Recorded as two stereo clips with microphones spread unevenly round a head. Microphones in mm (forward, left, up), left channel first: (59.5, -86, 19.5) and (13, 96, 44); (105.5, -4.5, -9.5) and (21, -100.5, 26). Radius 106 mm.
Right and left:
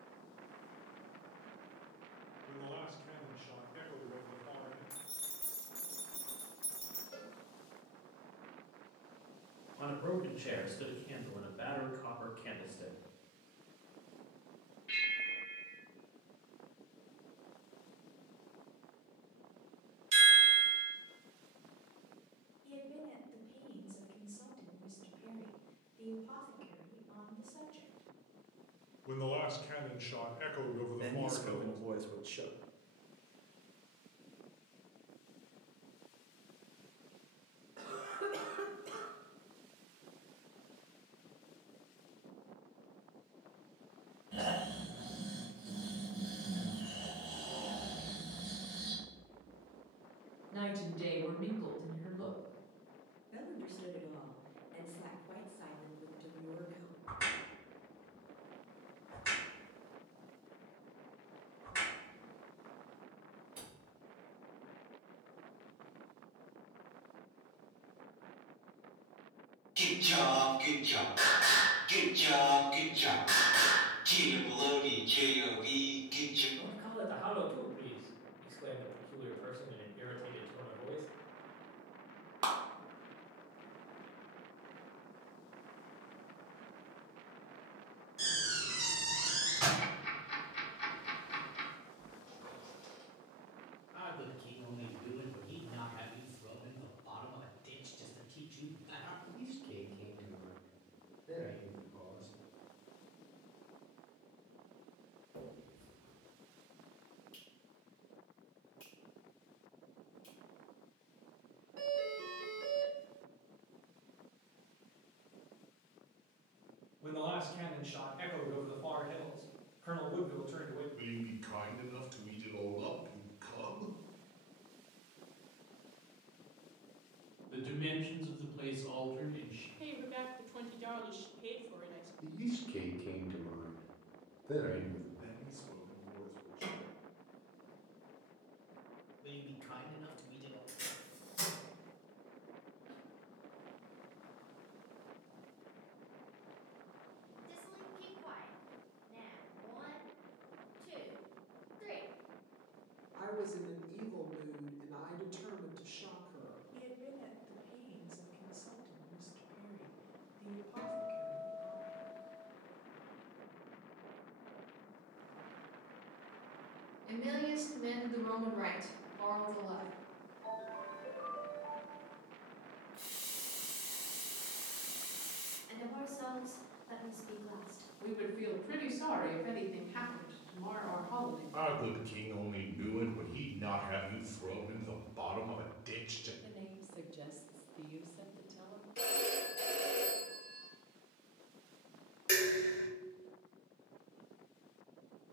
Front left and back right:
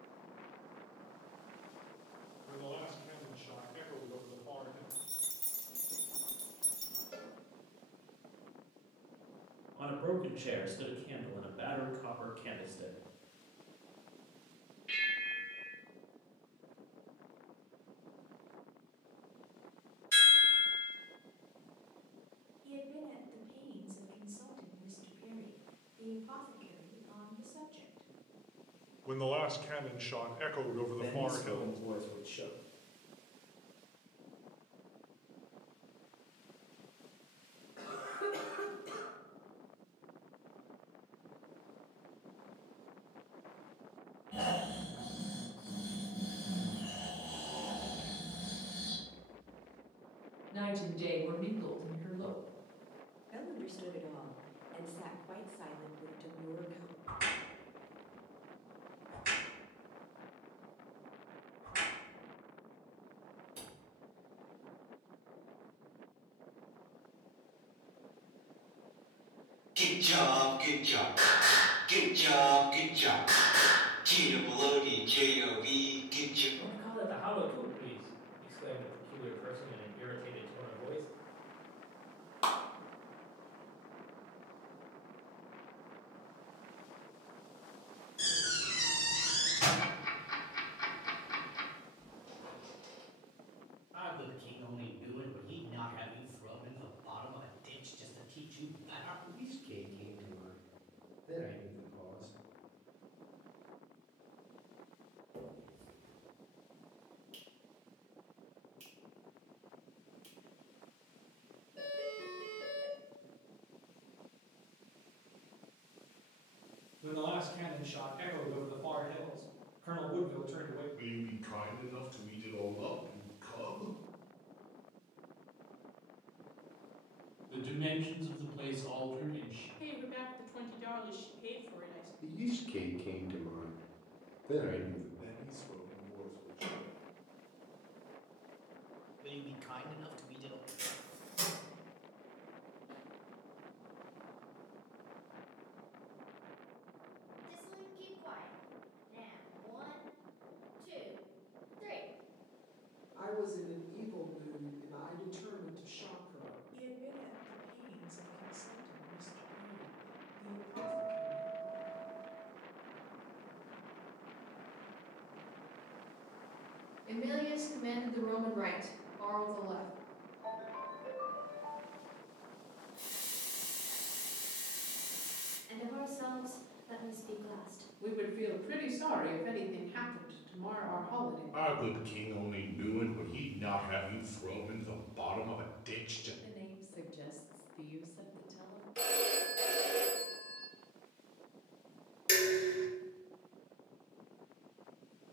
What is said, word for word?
When the last cannon shot echoed over the far hill. On a broken chair stood a candle in a battered copper candlestick. He had been at the pains of consulting Mister Perry, the apothecary, on the subject. When the last cannon shot echoed over the far hill. Then his voice would show. Night and day were mingled in her look. Belle understood it all, and sat quite silent with demure coat. Good job, good job. Good job, good job. J O D J O V, good job. Don't call it the hollow tube, please, exclaimed a peculiar person in an irritated tone of voice. I could keep only doing what he'd not have you thrown in the bottom of a ditch just to teach you better. At least Kate came to her. Then I knew the cause. When the last cannon shot echoed over the far hills, Colonel Woodville turned away. Will you be kind enough to eat it all up, you cub? The dimensions of the place altered and she paid her back the twenty dollars she paid for it, I suppose. The yeast cake came to mind. Then I knew the Betty spoken words were true. Will you be kind enough to eat it all? I was in an evil mood, and I determined to shock her. He had been at the pains of consulting Mister Perry, the apothecary. Emilius commanded the Roman right, borrow the left. And of ourselves, let me speak last. We would feel pretty sorry if anything happened to mar our holiday. Our good king only knew it, but he'd not have you thrown into the bottom of a ditch to... The name suggests the use of the telephone.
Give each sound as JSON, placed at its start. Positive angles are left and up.
{"t": 2.5, "sound": "a man speaking", "azimuth_deg": 100, "distance_m": 0.5}
{"t": 4.9, "sound": "keys jangling", "azimuth_deg": -90, "distance_m": 0.6}
{"t": 7.1, "sound": "a cowbell", "azimuth_deg": -50, "distance_m": 0.9}
{"t": 9.8, "sound": "a man speaking", "azimuth_deg": -130, "distance_m": 0.8}
{"t": 14.9, "sound": "a bell", "azimuth_deg": -45, "distance_m": 1.2}
{"t": 20.1, "sound": "a chime", "azimuth_deg": 135, "distance_m": 0.8}
{"t": 22.6, "sound": "a woman speaking", "azimuth_deg": -145, "distance_m": 0.9}
{"t": 29.1, "sound": "a man speaking", "azimuth_deg": -35, "distance_m": 0.6}
{"t": 31.0, "sound": "a man speaking", "azimuth_deg": 65, "distance_m": 0.5}
{"t": 37.8, "sound": "a cough", "azimuth_deg": 65, "distance_m": 0.7}
{"t": 44.3, "sound": "snoring", "azimuth_deg": 145, "distance_m": 1.9}
{"t": 48.0, "sound": "an explosion", "azimuth_deg": -120, "distance_m": 1.6}
{"t": 50.5, "sound": "a woman speaking", "azimuth_deg": -165, "distance_m": 2.0}
{"t": 53.3, "sound": "a woman speaking", "azimuth_deg": -35, "distance_m": 1.3}
{"t": 57.1, "sound": "a crack", "azimuth_deg": -160, "distance_m": 1.8}
{"t": 63.6, "sound": "a camera shutter", "azimuth_deg": -170, "distance_m": 1.0}
{"t": 69.8, "sound": "singing", "azimuth_deg": -165, "distance_m": 1.9}
{"t": 76.6, "sound": "a man speaking", "azimuth_deg": 145, "distance_m": 0.6}
{"t": 82.4, "sound": "a clap", "azimuth_deg": 95, "distance_m": 0.6}
{"t": 88.2, "sound": "a door slam", "azimuth_deg": 25, "distance_m": 1.0}
{"t": 89.8, "sound": "ticking", "azimuth_deg": -20, "distance_m": 0.6}
{"t": 92.0, "sound": "a squeak", "azimuth_deg": -95, "distance_m": 1.7}
{"t": 93.9, "sound": "a man speaking", "azimuth_deg": -125, "distance_m": 1.3}
{"t": 99.2, "sound": "a man speaking", "azimuth_deg": -160, "distance_m": 1.7}
{"t": 105.3, "sound": "a finger snap", "azimuth_deg": -100, "distance_m": 1.7}
{"t": 111.8, "sound": "a doorbell", "azimuth_deg": 135, "distance_m": 1.1}
{"t": 117.0, "sound": "a man speaking", "azimuth_deg": -160, "distance_m": 0.8}
{"t": 120.9, "sound": "a man speaking", "azimuth_deg": 130, "distance_m": 0.7}
{"t": 127.5, "sound": "a man speaking", "azimuth_deg": -85, "distance_m": 1.7}
{"t": 129.8, "sound": "a woman speaking", "azimuth_deg": 50, "distance_m": 0.6}
{"t": 132.2, "sound": "a man speaking", "azimuth_deg": 0, "distance_m": 0.9}
{"t": 135.2, "sound": "a man speaking", "azimuth_deg": 20, "distance_m": 0.9}
{"t": 136.6, "sound": "a snare drum", "azimuth_deg": -95, "distance_m": 1.7}
{"t": 139.2, "sound": "a man speaking", "azimuth_deg": -55, "distance_m": 0.7}
{"t": 140.7, "sound": "tape being pulled", "azimuth_deg": -110, "distance_m": 1.2}
{"t": 142.9, "sound": "a snare drum", "azimuth_deg": 165, "distance_m": 1.1}
{"t": 147.5, "sound": "a woman speaking", "azimuth_deg": -165, "distance_m": 0.5}
{"t": 153.2, "sound": "a woman speaking", "azimuth_deg": 120, "distance_m": 0.5}
{"t": 156.7, "sound": "a woman speaking", "azimuth_deg": -165, "distance_m": 0.6}
{"t": 160.8, "sound": "a guitar", "azimuth_deg": -80, "distance_m": 1.3}
{"t": 167.1, "sound": "a woman speaking", "azimuth_deg": 120, "distance_m": 1.1}
{"t": 170.4, "sound": "a ringtone", "azimuth_deg": -125, "distance_m": 0.7}
{"t": 172.9, "sound": "a running tap", "azimuth_deg": -10, "distance_m": 0.9}
{"t": 175.7, "sound": "a woman speaking", "azimuth_deg": -155, "distance_m": 1.9}
{"t": 178.0, "sound": "a woman speaking", "azimuth_deg": -145, "distance_m": 1.8}
{"t": 181.5, "sound": "a man speaking", "azimuth_deg": 50, "distance_m": 0.8}
{"t": 186.4, "sound": "a woman speaking", "azimuth_deg": 45, "distance_m": 0.7}
{"t": 188.9, "sound": "a phone ringing", "azimuth_deg": -50, "distance_m": 1.4}
{"t": 192.3, "sound": "dishes clattering", "azimuth_deg": 5, "distance_m": 0.9}